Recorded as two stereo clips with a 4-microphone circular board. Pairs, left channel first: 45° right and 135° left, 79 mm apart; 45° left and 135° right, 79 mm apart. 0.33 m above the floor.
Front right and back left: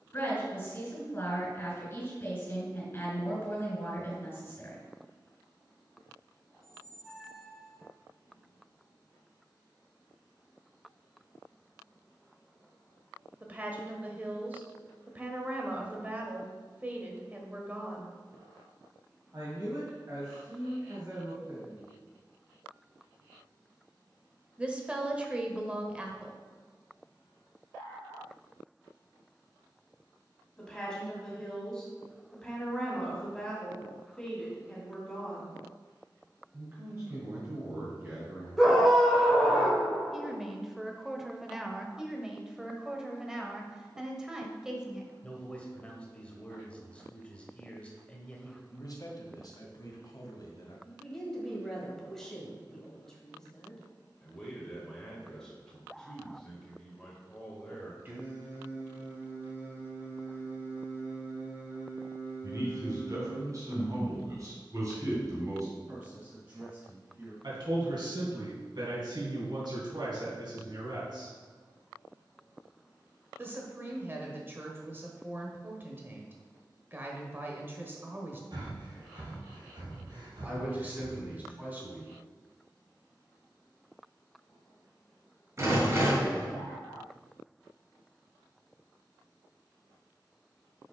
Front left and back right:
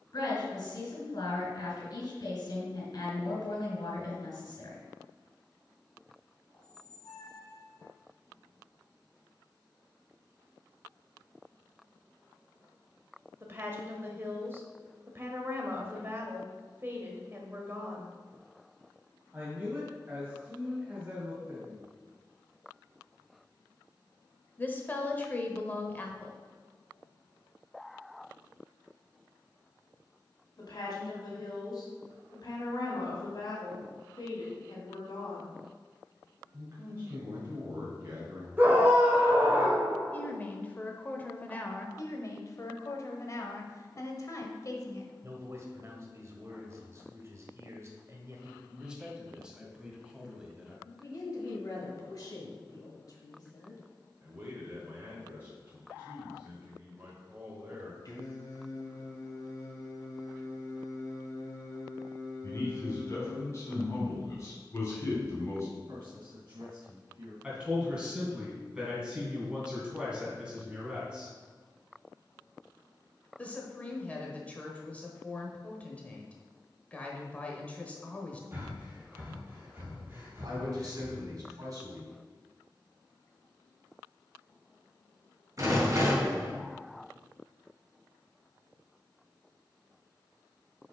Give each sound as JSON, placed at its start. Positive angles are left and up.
{"t": 0.1, "sound": "a woman speaking", "azimuth_deg": 15, "distance_m": 3.0}
{"t": 6.5, "sound": "a squeak", "azimuth_deg": 40, "distance_m": 1.5}
{"t": 13.4, "sound": "a woman speaking", "azimuth_deg": -170, "distance_m": 1.2}
{"t": 19.3, "sound": "a man speaking", "azimuth_deg": 165, "distance_m": 2.5}
{"t": 24.6, "sound": "a woman speaking", "azimuth_deg": 75, "distance_m": 0.9}
{"t": 30.6, "sound": "a woman speaking", "azimuth_deg": 30, "distance_m": 2.5}
{"t": 36.5, "sound": "a man speaking", "azimuth_deg": 180, "distance_m": 1.5}
{"t": 38.6, "sound": "a scream", "azimuth_deg": -145, "distance_m": 1.6}
{"t": 40.1, "sound": "a woman speaking", "azimuth_deg": 55, "distance_m": 0.8}
{"t": 42.0, "sound": "a woman speaking", "azimuth_deg": 55, "distance_m": 1.2}
{"t": 45.2, "sound": "a man speaking", "azimuth_deg": -110, "distance_m": 1.4}
{"t": 48.7, "sound": "a man speaking", "azimuth_deg": -60, "distance_m": 1.8}
{"t": 50.9, "sound": "a woman speaking", "azimuth_deg": 35, "distance_m": 1.3}
{"t": 54.2, "sound": "a man speaking", "azimuth_deg": -120, "distance_m": 1.6}
{"t": 58.0, "sound": "singing", "azimuth_deg": 75, "distance_m": 1.7}
{"t": 62.4, "sound": "a man speaking", "azimuth_deg": 95, "distance_m": 3.0}
{"t": 65.9, "sound": "a man speaking", "azimuth_deg": 180, "distance_m": 2.0}
{"t": 67.4, "sound": "a man speaking", "azimuth_deg": 150, "distance_m": 3.0}
{"t": 73.4, "sound": "a woman speaking", "azimuth_deg": 100, "distance_m": 1.1}
{"t": 78.5, "sound": "breathing", "azimuth_deg": 165, "distance_m": 2.0}
{"t": 80.4, "sound": "a man speaking", "azimuth_deg": -165, "distance_m": 2.5}
{"t": 85.6, "sound": "a rattle", "azimuth_deg": 180, "distance_m": 3.0}